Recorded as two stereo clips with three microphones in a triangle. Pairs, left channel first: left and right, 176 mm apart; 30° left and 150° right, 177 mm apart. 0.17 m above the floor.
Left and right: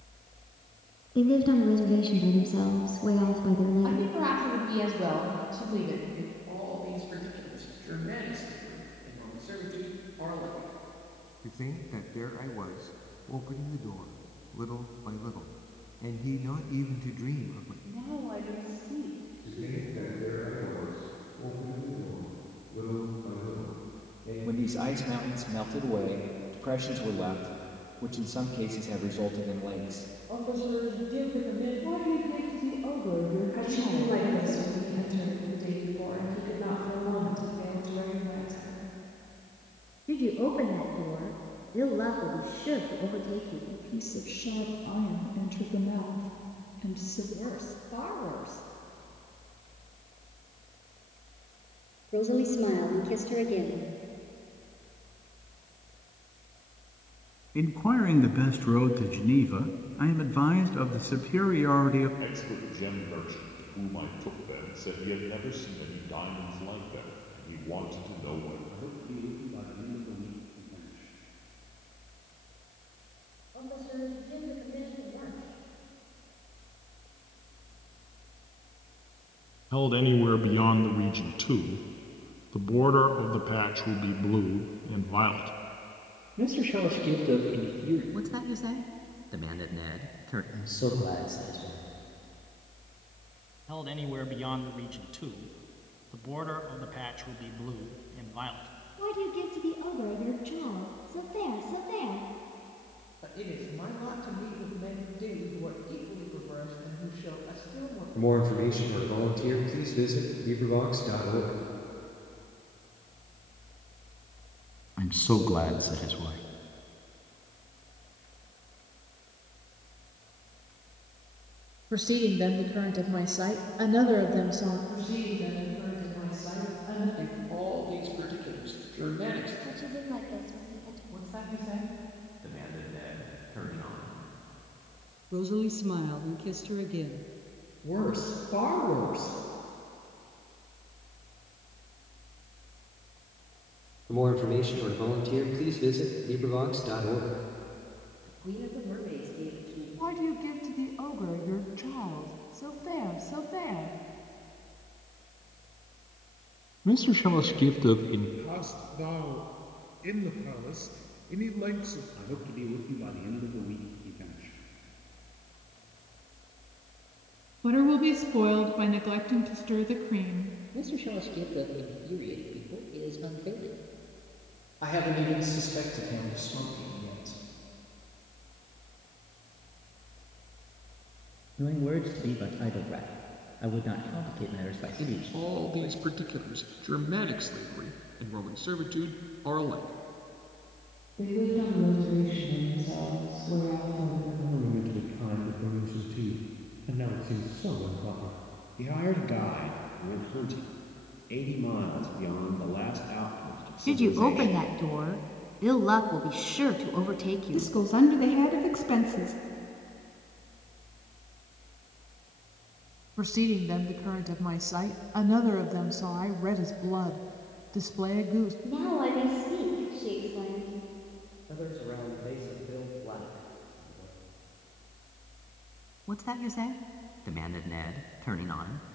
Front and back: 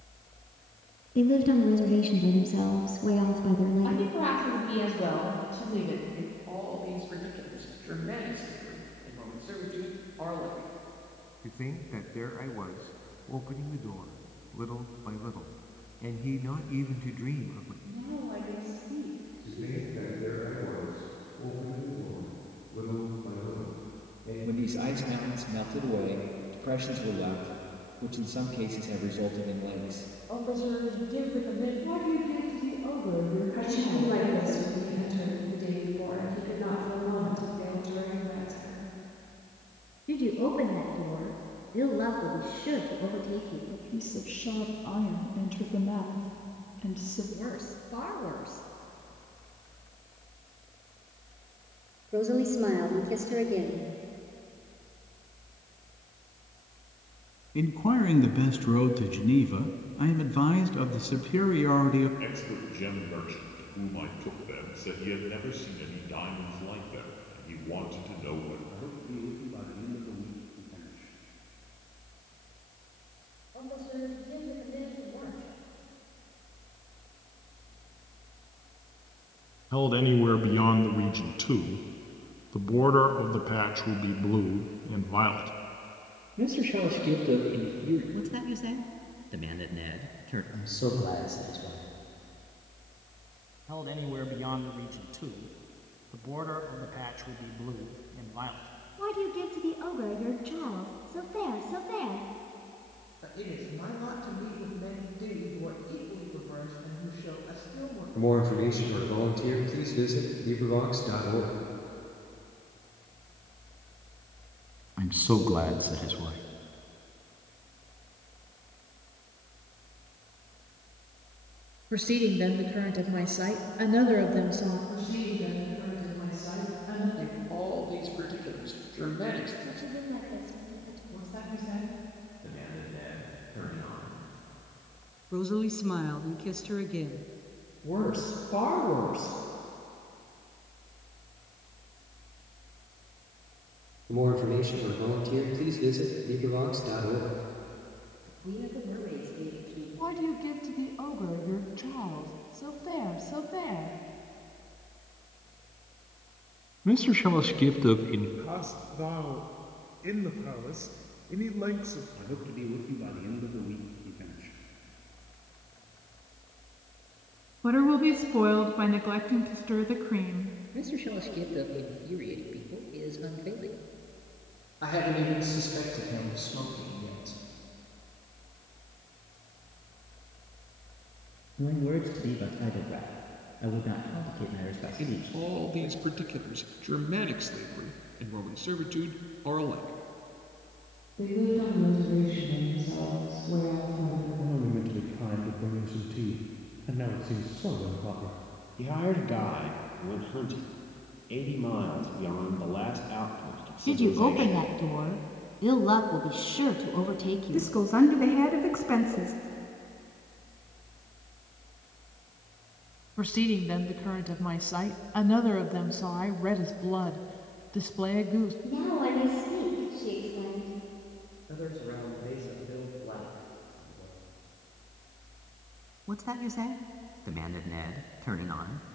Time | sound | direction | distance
1.1 | a woman speaking | 35° left | 1.9 m
3.8 | a woman speaking | 20° right | 6.5 m
6.2 | a man speaking | 70° right | 9.5 m
11.4 | a man speaking | 90° left | 1.7 m
17.8 | a woman speaking | 155° right | 6 m
19.4 | a man speaking | 50° left | 8 m
24.4 | a man speaking | 160° right | 4.5 m
30.3 | a man speaking | 40° right | 7.5 m
31.8 | a woman speaking | 20° left | 4 m
33.5 | a woman speaking | 50° left | 9 m
40.1 | a woman speaking | 15° left | 2.5 m
43.7 | a woman speaking | 75° left | 3.5 m
47.3 | a woman speaking | 50° left | 3.5 m
52.1 | a woman speaking | 140° left | 3.5 m
57.5 | a man speaking | 20° left | 1.3 m
62.2 | a man speaking | 25° left | 4.5 m
68.7 | a man speaking | 45° right | 4.5 m
73.5 | a man speaking | 65° left | 9.5 m
79.7 | a man speaking | 65° left | 1.1 m
86.4 | a man speaking | 125° right | 4.5 m
88.1 | a man speaking | 150° right | 1.6 m
90.5 | a man speaking | 55° left | 6 m
93.7 | a man speaking | 170° right | 1.6 m
99.0 | a woman speaking | 115° left | 1.8 m
103.2 | a woman speaking | 30° left | 7.5 m
108.2 | a man speaking | 55° left | 5.5 m
115.0 | a man speaking | 150° left | 1.5 m
121.9 | a woman speaking | 155° right | 2.5 m
124.9 | a woman speaking | 15° left | 10 m
127.2 | a man speaking | 35° right | 6 m
129.6 | a woman speaking | 160° right | 5.5 m
131.1 | a man speaking | 10° right | 7.5 m
135.3 | a woman speaking | 55° right | 1.4 m
137.8 | a woman speaking | 70° left | 4 m
144.1 | a man speaking | 175° right | 4 m
148.2 | a woman speaking | 120° right | 8 m
150.0 | a woman speaking | 50° left | 1.6 m
156.8 | a man speaking | 105° left | 1.1 m
158.4 | a man speaking | 75° right | 2.5 m
162.2 | a man speaking | 125° right | 3 m
167.6 | a woman speaking | 75° right | 1.3 m
170.7 | a man speaking | 145° right | 3.5 m
174.8 | a man speaking | 45° left | 7.5 m
181.6 | a man speaking | 5° left | 2.5 m
185.0 | a man speaking | 135° right | 1.6 m
191.2 | a woman speaking | 35° left | 7 m
194.4 | a man speaking | 65° right | 3 m
198.8 | a man speaking | 85° left | 4 m
203.9 | a woman speaking | 5° right | 1.5 m
207.5 | a woman speaking | 95° left | 1.4 m
213.2 | a woman speaking | 40° right | 1.2 m
218.6 | a woman speaking | 5° right | 7 m
221.5 | a man speaking | 30° left | 7.5 m
226.1 | a man speaking | 155° left | 1.3 m